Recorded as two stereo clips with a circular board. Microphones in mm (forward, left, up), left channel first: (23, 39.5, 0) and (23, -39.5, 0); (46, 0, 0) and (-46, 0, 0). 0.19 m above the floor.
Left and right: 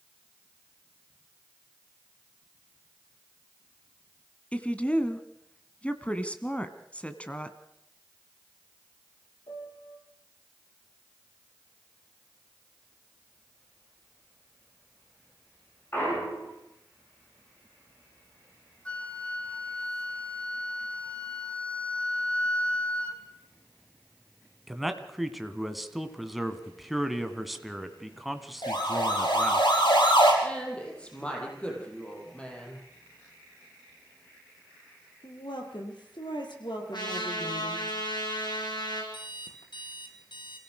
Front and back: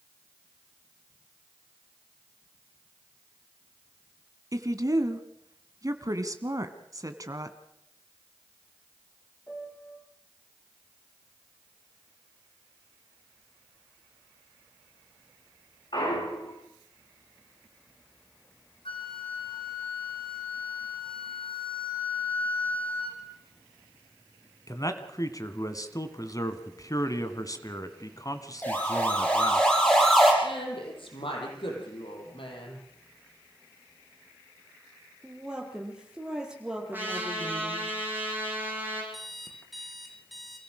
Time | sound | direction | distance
4.5 | a woman speaking | 155° left | 1.7 m
9.5 | a piano | 75° left | 6 m
15.9 | a clunk | 30° left | 6.5 m
18.9 | a flute | 15° left | 3 m
24.7 | a man speaking | straight ahead | 1.9 m
28.6 | a siren | 75° left | 7 m
30.4 | a woman speaking | 15° left | 6 m
35.2 | a woman speaking | 100° left | 5.5 m
36.9 | a trumpet | 110° left | 6 m
39.1 | an alarm clock | 90° left | 3 m